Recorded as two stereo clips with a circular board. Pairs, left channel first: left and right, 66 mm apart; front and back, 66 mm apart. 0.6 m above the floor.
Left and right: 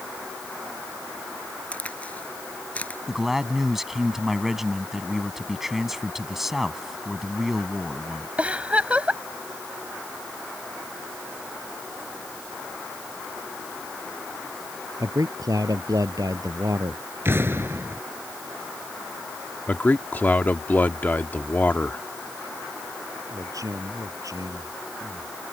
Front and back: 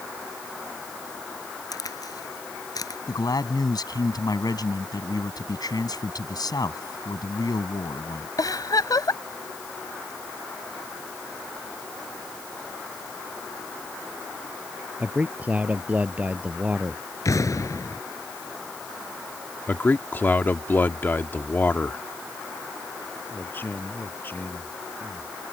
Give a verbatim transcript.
The glad news came to my regiment that we were to be transferred to the south, where the real war was. A great cloud of blood dyed the water. A great cloud of blood dyed the water. Oh, Jim, oh, Jim.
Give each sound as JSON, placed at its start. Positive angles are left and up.
{"t": 1.7, "sound": "a crack", "azimuth_deg": 20}
{"t": 3.1, "sound": "a man speaking", "azimuth_deg": -5}
{"t": 8.4, "sound": "a giggle", "azimuth_deg": -20}
{"t": 15.0, "sound": "a man speaking", "azimuth_deg": -115}
{"t": 17.2, "sound": "an explosion", "azimuth_deg": -35}
{"t": 19.7, "sound": "a man speaking", "azimuth_deg": 45}
{"t": 23.3, "sound": "a man speaking", "azimuth_deg": -60}